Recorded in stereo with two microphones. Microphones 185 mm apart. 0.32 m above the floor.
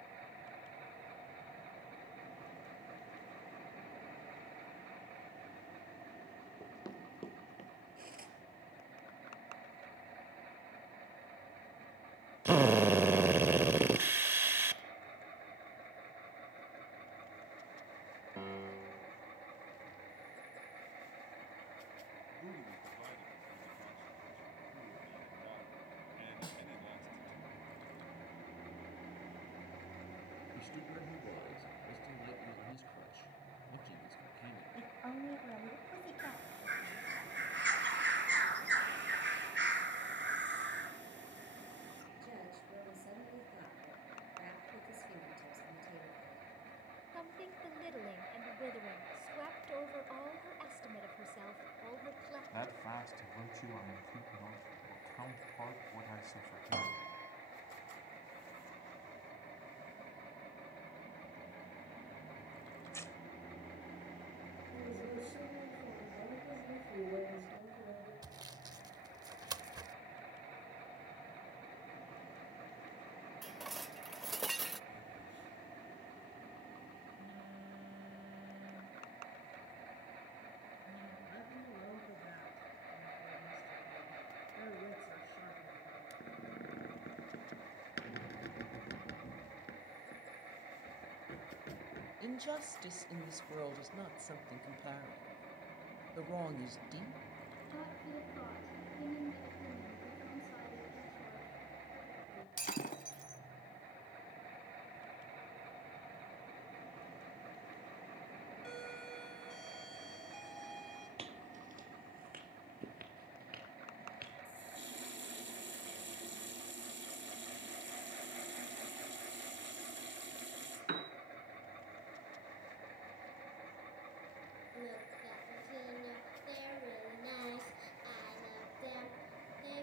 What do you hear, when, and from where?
6.6 s running footsteps: 15° left (ahead or behind), 2 m; by 7.7 s 40° left (ahead or behind), 2 m
8.0 s cutlery clinking: 50° right (ahead or behind), 4.5 m
12.4 s a drill: 10° right (ahead or behind), 0.7 m
18.4 s a piano: 15° right (ahead or behind), 3 m
22.3 s a man speaking: 40° right (ahead or behind), 1.6 m
26.4 s a snare drum: 25° left (ahead or behind), 0.5 m
30.6 s a man speaking: 60° left (ahead or behind), 3.5 m
34.8 s a woman speaking: 5° left (ahead or behind), 1.7 m
36.2 s a bird: 75° right (ahead or behind), 4.5 m
42.1 s a woman speaking: 55° right (ahead or behind), 7 m
47.1 s a woman speaking: 5° right (ahead or behind), 1.0 m
52.5 s a man speaking: 20° left (ahead or behind), 2 m
56.7 s a piano: 45° right (ahead or behind), 2 m
62.9 s tearing paper: 15° left (ahead or behind), 0.7 m
64.7 s a woman speaking: 75° right (ahead or behind), 9.5 m
68.2 s sawing: 20° right (ahead or behind), 0.7 m
73.4 s dishes clattering: centre (ahead or behind), 0.7 m
74.9 s a phone buzzing: 80° right, 7.5 m
81.2 s a woman speaking: 70° left (ahead or behind), 4 m
86.1 s a squeak: 65° left (ahead or behind), 2 m
92.2 s a woman speaking: 20° right (ahead or behind), 1.2 m
97.7 s a woman speaking: 20° left (ahead or behind), 5 m
102.6 s breaking glass: 50° left (ahead or behind), 1.0 m
108.6 s a doorbell: 5° left (ahead or behind), 4 m
111.2 s footsteps: 35° right (ahead or behind), 0.5 m; by 114.3 s 55° right (ahead or behind), 4 m
114.5 s a running tap: 80° right, 7 m
120.9 s a piano: 55° right (ahead or behind), 1.6 m
124.7 s singing: 20° right (ahead or behind), 4.5 m